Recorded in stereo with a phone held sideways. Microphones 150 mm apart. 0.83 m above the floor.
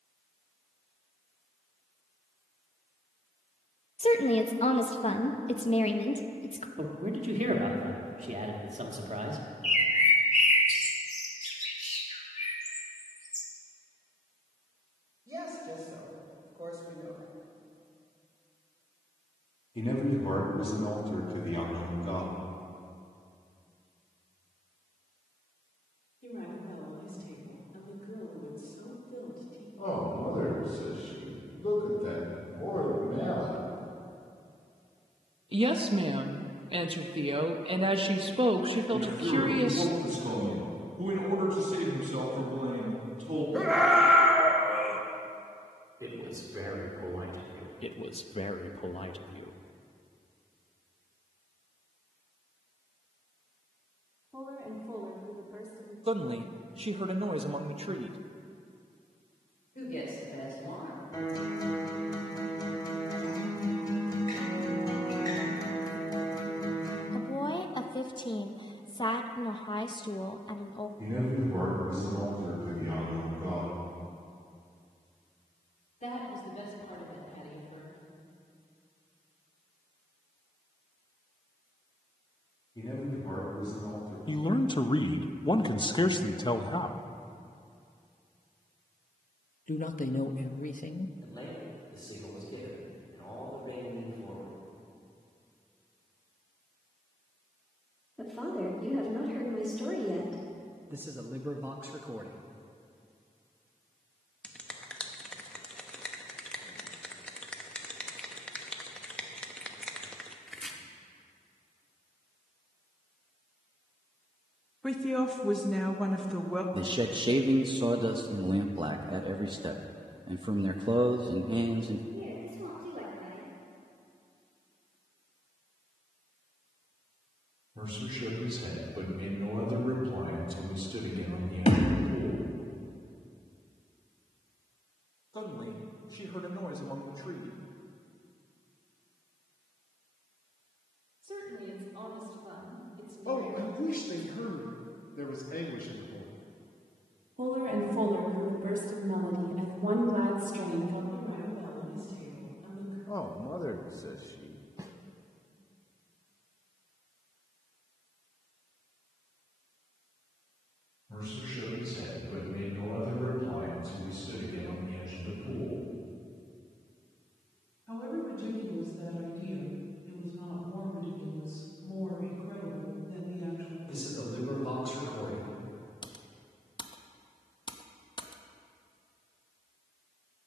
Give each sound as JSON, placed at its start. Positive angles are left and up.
{"t": 4.0, "sound": "a woman speaking", "side_deg": 45, "distance_m": 0.8}
{"t": 6.8, "sound": "a man speaking", "side_deg": -50, "distance_m": 1.3}
{"t": 9.6, "sound": "a bird", "side_deg": 50, "distance_m": 1.3}
{"t": 15.3, "sound": "a woman speaking", "side_deg": -20, "distance_m": 3.0}
{"t": 19.8, "sound": "a man speaking", "side_deg": 40, "distance_m": 1.5}
{"t": 26.2, "sound": "a woman speaking", "side_deg": 70, "distance_m": 2.5}
{"t": 29.8, "sound": "a man speaking", "side_deg": 50, "distance_m": 3.5}
{"t": 35.5, "sound": "a woman speaking", "side_deg": -40, "distance_m": 0.7}
{"t": 38.9, "sound": "a man speaking", "side_deg": -50, "distance_m": 1.8}
{"t": 43.5, "sound": "a scream", "side_deg": 0, "distance_m": 1.6}
{"t": 46.0, "sound": "a man speaking", "side_deg": -20, "distance_m": 2.0}
{"t": 47.8, "sound": "a man speaking", "side_deg": 40, "distance_m": 0.6}
{"t": 54.3, "sound": "a woman speaking", "side_deg": -10, "distance_m": 1.5}
{"t": 56.1, "sound": "a man speaking", "side_deg": -40, "distance_m": 0.7}
{"t": 59.8, "sound": "a woman speaking", "side_deg": 65, "distance_m": 3.5}
{"t": 61.1, "sound": "a guitar", "side_deg": 25, "distance_m": 2.5}
{"t": 67.1, "sound": "a woman speaking", "side_deg": 30, "distance_m": 0.6}
{"t": 71.0, "sound": "a man speaking", "side_deg": -20, "distance_m": 3.0}
{"t": 76.0, "sound": "a woman speaking", "side_deg": 50, "distance_m": 2.5}
{"t": 82.8, "sound": "a man speaking", "side_deg": 30, "distance_m": 1.7}
{"t": 84.3, "sound": "a man speaking", "side_deg": 30, "distance_m": 0.5}
{"t": 89.7, "sound": "a man speaking", "side_deg": 60, "distance_m": 0.6}
{"t": 91.2, "sound": "a man speaking", "side_deg": 30, "distance_m": 2.5}
{"t": 98.2, "sound": "a woman speaking", "side_deg": 0, "distance_m": 1.6}
{"t": 100.9, "sound": "a man speaking", "side_deg": -15, "distance_m": 0.7}
{"t": 104.4, "sound": "a finger snap", "side_deg": 5, "distance_m": 0.9}
{"t": 110.5, "sound": "chopping", "side_deg": 5, "distance_m": 1.0}
{"t": 114.8, "sound": "a woman speaking", "side_deg": 5, "distance_m": 0.8}
{"t": 116.7, "sound": "a man speaking", "side_deg": -30, "distance_m": 0.5}
{"t": 122.1, "sound": "a woman speaking", "side_deg": -70, "distance_m": 1.5}
{"t": 127.8, "sound": "a man speaking", "side_deg": -35, "distance_m": 1.9}
{"t": 131.7, "sound": "a thud", "side_deg": 45, "distance_m": 1.1}
{"t": 135.3, "sound": "a man speaking", "side_deg": 25, "distance_m": 1.4}
{"t": 141.2, "sound": "a woman speaking", "side_deg": -35, "distance_m": 2.5}
{"t": 143.2, "sound": "a man speaking", "side_deg": 70, "distance_m": 0.9}
{"t": 147.4, "sound": "a woman speaking", "side_deg": -55, "distance_m": 1.7}
{"t": 151.1, "sound": "a woman speaking", "side_deg": 40, "distance_m": 4.5}
{"t": 153.1, "sound": "a man speaking", "side_deg": 20, "distance_m": 0.7}
{"t": 154.8, "sound": "a snare drum", "side_deg": -25, "distance_m": 0.8}
{"t": 161.1, "sound": "a man speaking", "side_deg": 25, "distance_m": 5.0}
{"t": 167.9, "sound": "a woman speaking", "side_deg": 15, "distance_m": 4.5}
{"t": 173.9, "sound": "a man speaking", "side_deg": 45, "distance_m": 3.5}
{"t": 176.0, "sound": "typing on a keyboard", "side_deg": 30, "distance_m": 0.6}